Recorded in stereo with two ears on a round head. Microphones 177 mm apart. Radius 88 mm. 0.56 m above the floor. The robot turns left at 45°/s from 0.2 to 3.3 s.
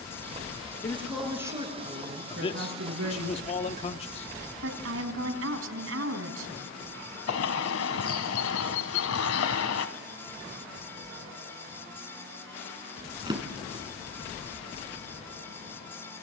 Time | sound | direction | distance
0.8 | a woman speaking | 15° left | 7 m
2.3 | a man speaking | 130° left | 1.0 m
4.6 | a woman speaking | 75° right (ahead or behind) | 4.5 m
7.3 | a bird | 85° left | 2.5 m
13.3 | a drawer | 25° right (ahead or behind) | 4 m